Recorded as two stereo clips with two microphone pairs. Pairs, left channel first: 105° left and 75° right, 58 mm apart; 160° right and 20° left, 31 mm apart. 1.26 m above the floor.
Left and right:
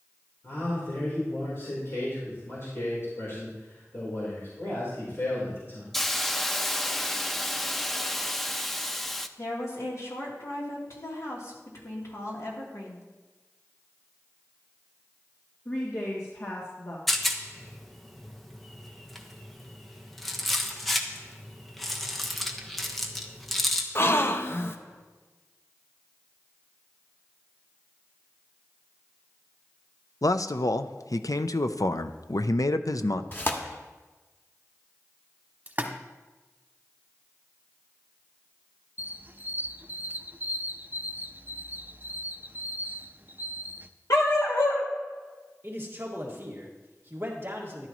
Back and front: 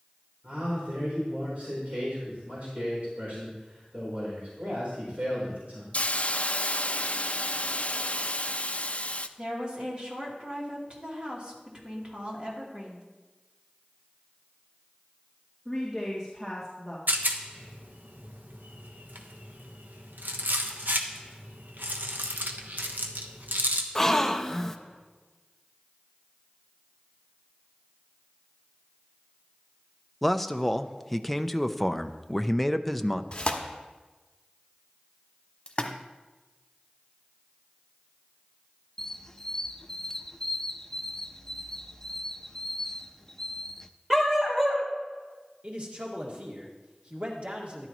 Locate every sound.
0.4 s a man speaking: 60° left, 4 m
5.9 s a hiss: 170° right, 0.5 m
9.4 s a woman speaking: 75° left, 3 m
15.7 s a woman speaking: 100° left, 2 m
17.1 s a rattle: 15° left, 1.1 m
23.9 s a gasp: 125° left, 0.6 m
30.2 s a man speaking: 115° left, 0.5 m
33.3 s tearing paper: 150° left, 1.3 m
35.7 s a splash: 125° right, 1.0 m
39.0 s a squeak: 100° right, 0.5 m
44.1 s a dog barking: 95° left, 2 m
45.6 s a man speaking: 25° right, 2 m